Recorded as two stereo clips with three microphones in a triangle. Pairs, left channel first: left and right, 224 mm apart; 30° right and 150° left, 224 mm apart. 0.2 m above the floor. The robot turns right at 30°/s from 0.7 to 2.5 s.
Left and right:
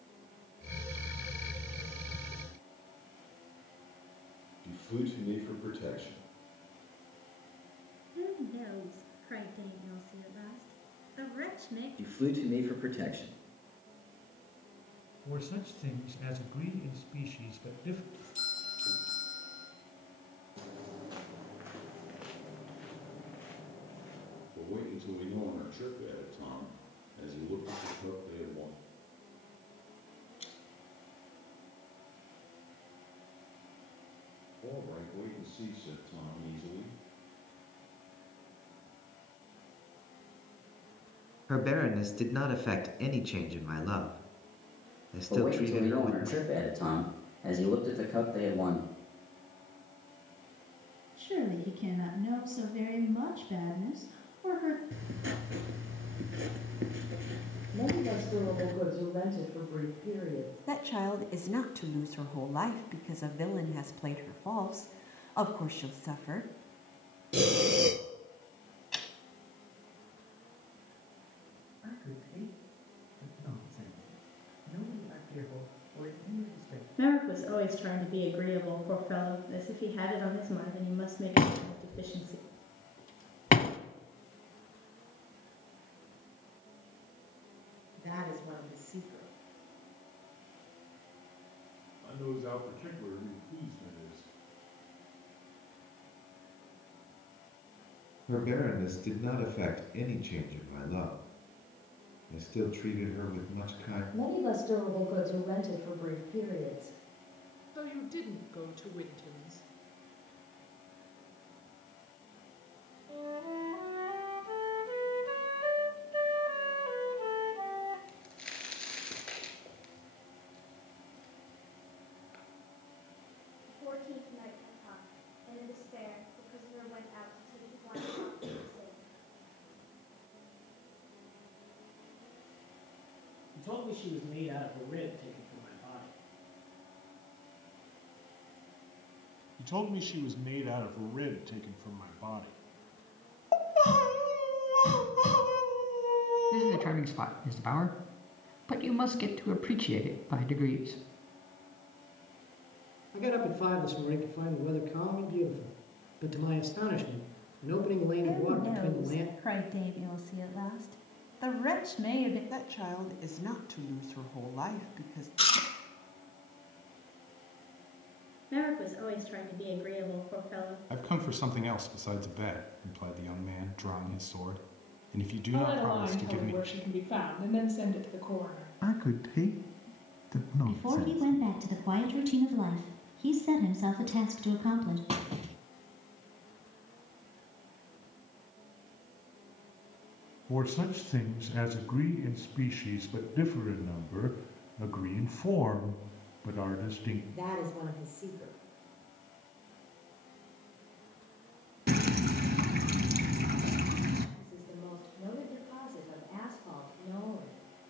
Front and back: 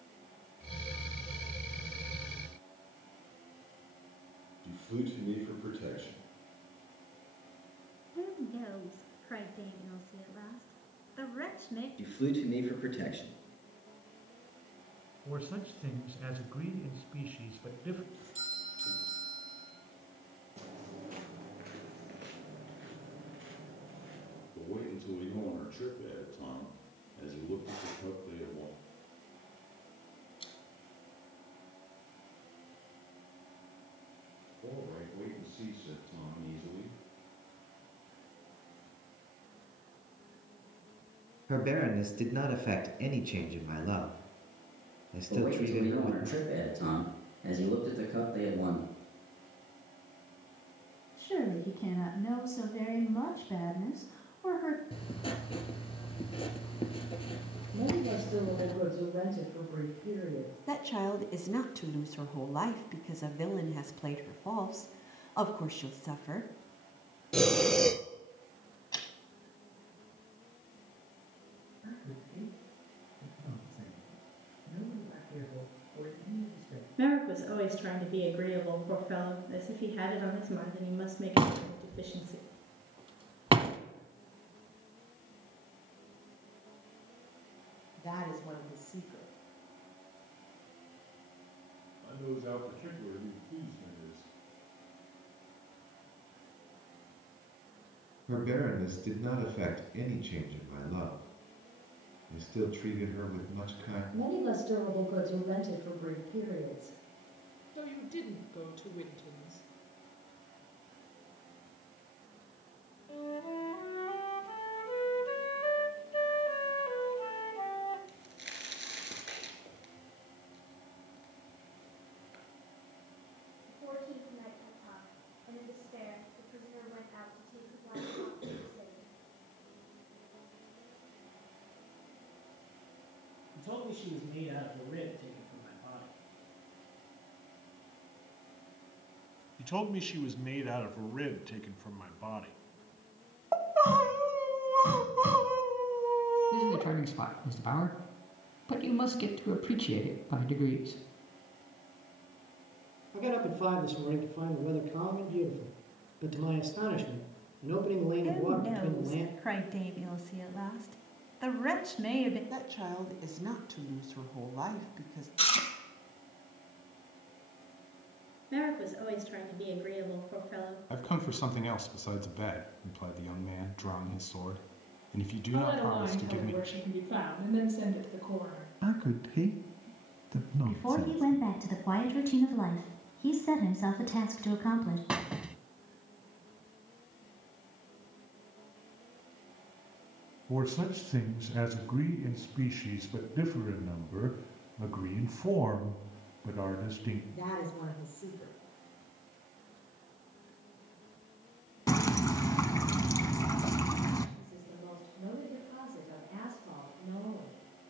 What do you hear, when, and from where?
4.6 s a man speaking: 150° left, 7 m
8.2 s a woman speaking: 110° right, 2 m
12.0 s a man speaking: 15° right, 3 m
15.2 s a man speaking: 70° left, 2 m
18.1 s a doorbell: 140° left, 8 m
20.6 s footsteps: 150° right, 4 m; by 24.4 s 160° left, 5.5 m
24.6 s a man speaking: 75° right, 6 m
27.6 s cutlery clinking: 175° right, 5.5 m
30.4 s a man speaking: 30° left, 2.5 m
34.6 s a man speaking: 160° left, 3.5 m
41.5 s a man speaking: straight behind, 2 m
45.3 s a man speaking: 175° left, 8.5 m
51.2 s a woman speaking: 100° right, 1.6 m
54.9 s writing: 95° right, 1.3 m
57.7 s a woman speaking: 175° left, 4 m
60.7 s a woman speaking: 25° left, 1.2 m
67.3 s breathing: 120° right, 0.7 m
68.9 s a man speaking: 5° left, 1.2 m
71.8 s a man speaking: 175° right, 8.5 m
77.0 s a woman speaking: 165° left, 2.5 m
81.4 s a door slam: 100° left, 0.9 m
88.0 s a woman speaking: 100° right, 4.5 m
92.0 s a man speaking: 170° right, 6.5 m
98.3 s a man speaking: 130° left, 4.5 m
104.1 s a woman speaking: 165° left, 7.5 m
107.8 s a woman speaking: 20° left, 2.5 m
113.1 s a flute: 55° right, 1.1 m
118.1 s a crack: 175° left, 2.5 m
123.7 s a woman speaking: 175° right, 5 m
127.9 s a cough: straight behind, 6.5 m
133.6 s a man speaking: 175° left, 8.5 m
139.6 s a man speaking: 110° right, 1.0 m
143.5 s crying: 80° left, 1.4 m
146.5 s a man speaking: 10° left, 1.5 m
153.1 s a man speaking: 110° left, 2.5 m
158.2 s a woman speaking: 55° left, 1.3 m
162.5 s a woman speaking: 135° left, 1.4 m
165.4 s chewing: 30° left, 1.4 m
168.5 s a woman speaking: 170° left, 3.5 m
170.9 s a man speaking: 65° right, 1.3 m
175.5 s a woman speaking: 150° left, 4.5 m
178.8 s a man speaking: 145° left, 1.1 m
180.7 s a woman speaking: 100° right, 1.3 m
185.1 s a squeak: 125° right, 0.5 m
190.5 s a man speaking: 135° left, 1.6 m
197.3 s a woman speaking: 5° right, 6 m
201.9 s dripping: 100° right, 0.7 m
204.4 s a woman speaking: 155° left, 7.5 m